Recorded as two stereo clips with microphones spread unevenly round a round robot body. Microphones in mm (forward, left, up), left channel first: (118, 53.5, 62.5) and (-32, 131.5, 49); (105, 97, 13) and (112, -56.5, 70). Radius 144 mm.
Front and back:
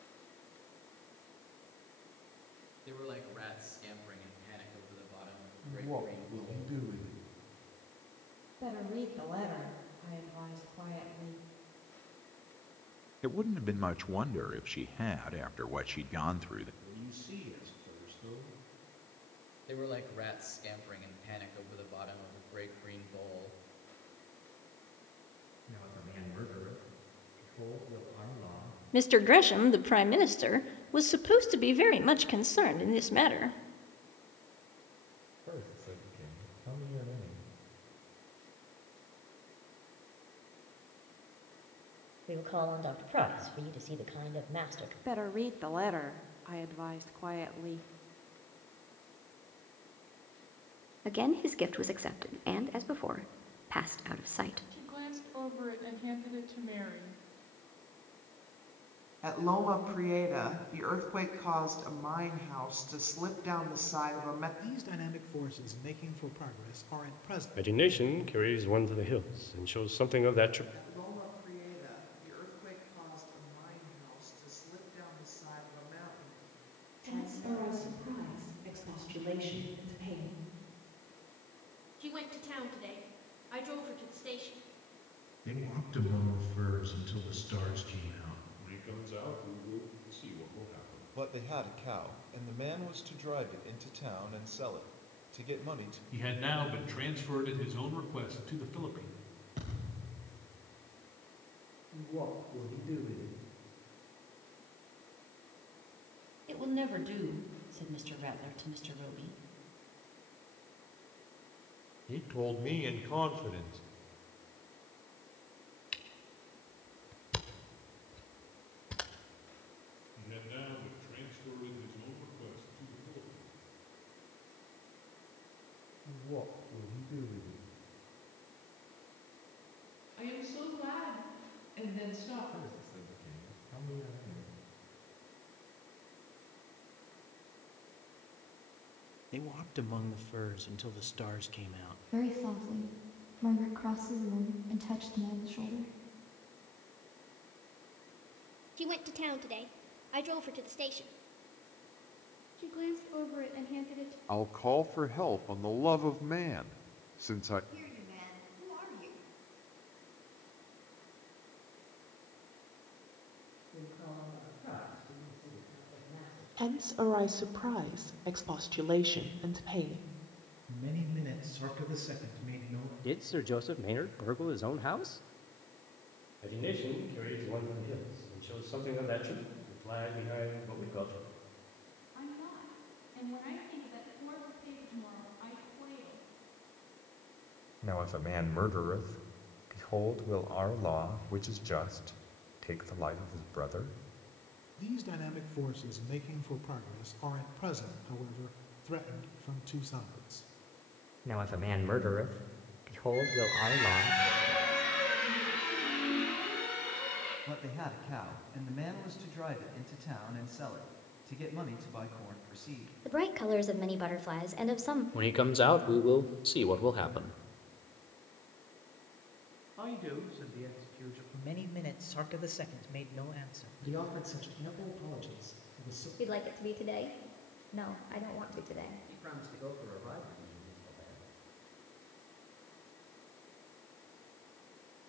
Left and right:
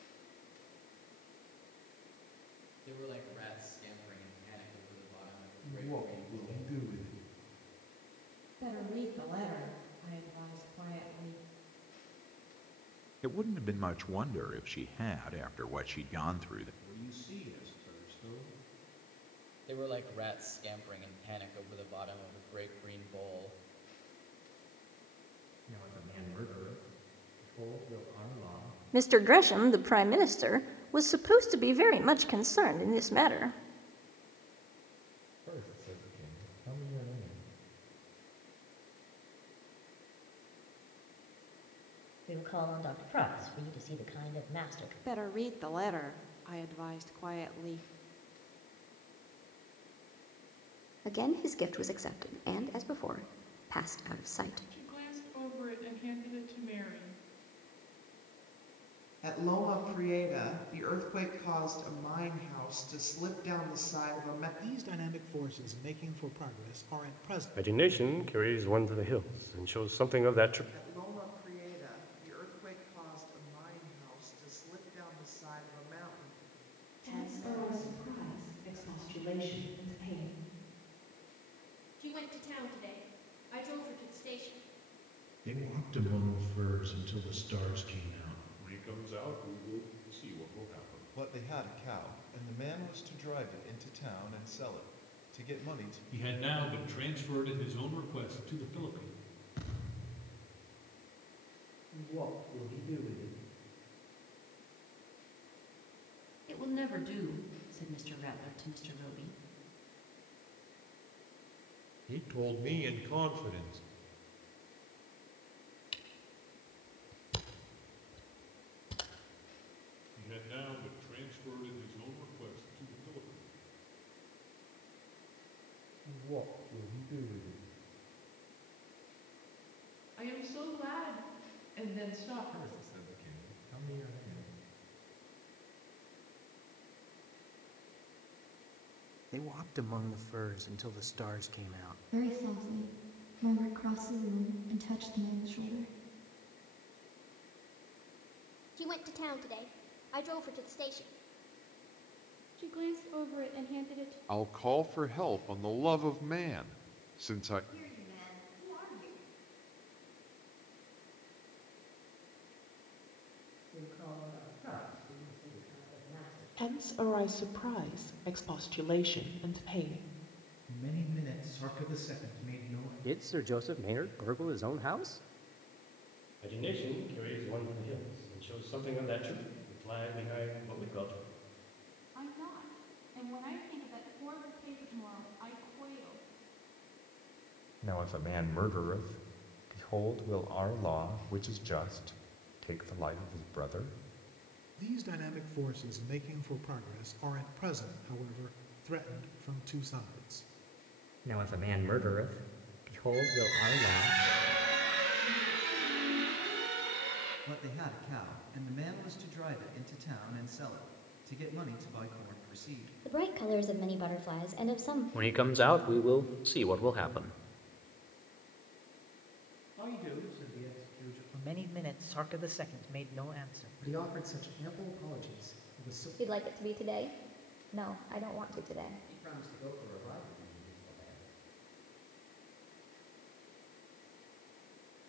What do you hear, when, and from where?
2.9 s a man speaking: 70° left, 5 m; by 6.6 s 75° left, 10 m
5.6 s a man speaking: 95° left, 3.5 m
8.6 s a woman speaking: 135° right, 3 m
13.2 s a man speaking: 85° left, 0.7 m
16.8 s a man speaking: 120° left, 5 m
19.7 s a man speaking: 30° right, 2.5 m
25.7 s a man speaking: 25° right, 8.5 m
28.9 s a woman speaking: straight ahead, 1.1 m
35.5 s a man speaking: 155° right, 2 m
42.3 s a woman speaking: 110° left, 2 m
45.0 s a woman speaking: 105° left, 1.1 m
51.0 s a woman speaking: 80° left, 1.3 m
54.7 s a woman speaking: 90° left, 3.5 m
59.2 s a woman speaking: 75° left, 3.5 m
64.6 s a man speaking: 40° right, 1.4 m
67.6 s a man speaking: straight ahead, 1.3 m
70.7 s a woman speaking: 5° right, 6.5 m
77.0 s a woman speaking: 125° left, 9 m
82.0 s a woman speaking: 70° left, 8 m
85.5 s a man speaking: 50° right, 6.5 m
88.6 s a man speaking: 15° left, 7 m
91.2 s a man speaking: 105° left, 2 m
96.1 s a man speaking: 55° left, 5 m
99.6 s a thud: 110° left, 9 m
101.9 s a man speaking: 45° left, 8.5 m
106.5 s a woman speaking: 110° left, 3.5 m
112.1 s a man speaking: 115° right, 1.9 m
115.9 s a camera shutter: 60° left, 1.6 m
120.2 s a man speaking: straight ahead, 9.5 m
126.0 s a man speaking: 55° right, 2 m
130.2 s a woman speaking: 20° left, 9.5 m
132.5 s a man speaking: 100° right, 4 m
139.3 s a man speaking: straight ahead, 1.1 m
142.1 s a woman speaking: 120° right, 3.5 m
148.8 s a woman speaking: 130° left, 1.1 m
152.6 s a woman speaking: 30° right, 1.6 m
154.3 s a man speaking: 40° left, 0.8 m
157.7 s a woman speaking: 115° left, 5 m
163.7 s a woman speaking: 20° left, 8.5 m
166.6 s a woman speaking: 100° left, 1.6 m
170.7 s a man speaking: 115° left, 6.5 m
173.0 s a man speaking: straight ahead, 0.7 m
176.4 s a man speaking: 45° left, 9 m
182.2 s a woman speaking: 15° right, 4.5 m
187.8 s a man speaking: 45° left, 2.0 m
194.8 s a man speaking: 80° right, 1.4 m
201.2 s a man speaking: 125° right, 1.5 m
203.1 s a squeak: 110° right, 3.5 m
207.5 s a man speaking: 115° right, 2.5 m
213.1 s a woman speaking: 65° left, 2 m
215.1 s a man speaking: 30° left, 1.5 m
219.8 s a man speaking: 75° left, 6 m
221.3 s a man speaking: 5° left, 1.8 m
223.8 s a man speaking: 25° left, 5 m
226.2 s a woman speaking: 15° right, 1.6 m
229.1 s a man speaking: 75° left, 9 m